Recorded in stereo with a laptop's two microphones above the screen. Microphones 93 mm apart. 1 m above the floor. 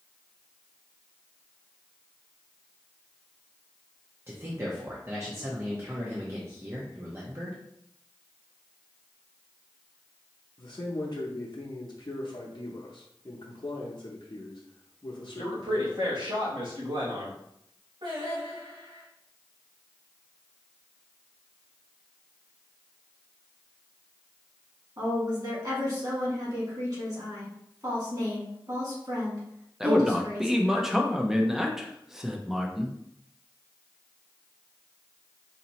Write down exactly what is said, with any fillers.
To think, therefore, that I should suddenly encounter him again here in Roulettenberg? The same winter the Athenians purified Delos, in compliance, it appears, with a certain... You're a pretty fair shot, Mister Glenarm. Oh, was there ever so unhappy a creature as I? False name, false friend. There would not disgrace. Be much harm in that, said Martin.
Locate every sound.
4.3 s a man speaking: 30° right (ahead or behind), 0.7 m
10.6 s a man speaking: 55° left (ahead or behind), 0.6 m
15.4 s a man speaking: 65° right (ahead or behind), 1.7 m
18.0 s singing: 70° right (ahead or behind), 1.7 m
25.0 s a woman speaking: 45° right (ahead or behind), 1.5 m
29.8 s a man speaking: 5° right (ahead or behind), 0.6 m